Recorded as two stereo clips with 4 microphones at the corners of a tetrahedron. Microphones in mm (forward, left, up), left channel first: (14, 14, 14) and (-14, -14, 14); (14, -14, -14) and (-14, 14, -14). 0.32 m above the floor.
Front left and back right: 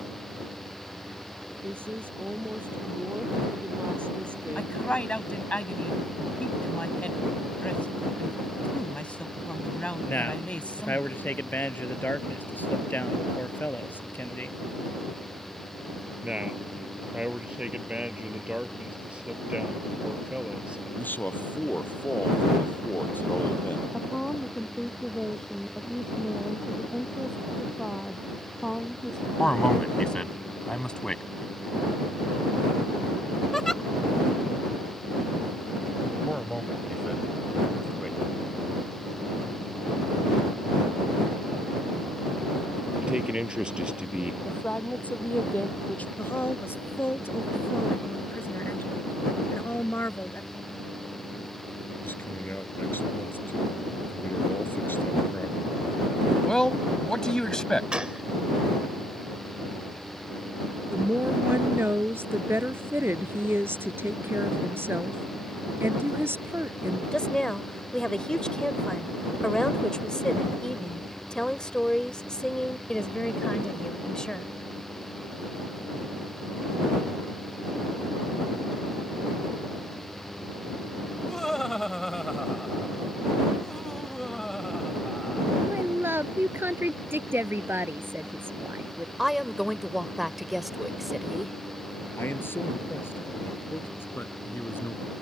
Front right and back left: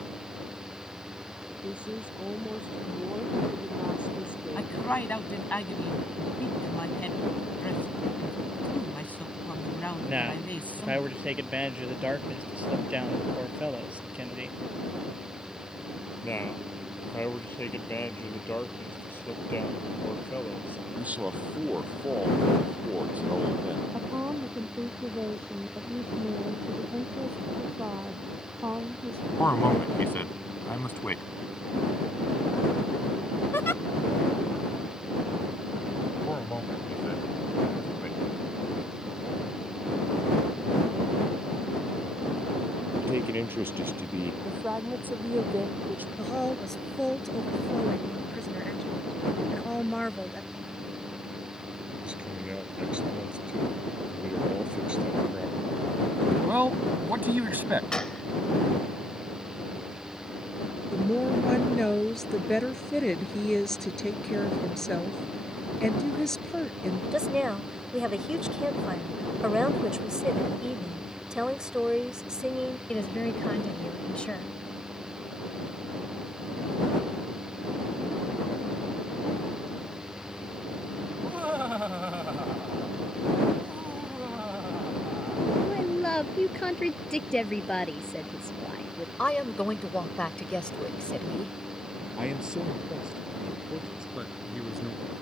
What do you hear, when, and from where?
1.6 s a woman speaking: 165° right
4.5 s a woman speaking: 5° right
10.1 s a man speaking: 80° left
16.2 s a man speaking: 75° right
21.0 s a man speaking: 80° left
23.9 s a woman speaking: 125° left
29.4 s a man speaking: 20° right
33.5 s a giggle: 35° right
36.3 s a man speaking: 35° right
43.0 s a man speaking: 160° left
44.4 s a woman speaking: 95° left
46.2 s a woman speaking: 35° left
52.0 s a man speaking: 70° left
56.4 s a man speaking: 115° left
57.9 s a gunshot: 100° right
60.9 s a woman speaking: 120° right
67.1 s a woman speaking: 90° left
72.9 s a woman speaking: 10° right
81.1 s laughter: 120° left
85.6 s a woman speaking: 115° right
89.2 s a woman speaking: 60° right
92.2 s a man speaking: 65° left
94.2 s a man speaking: 55° left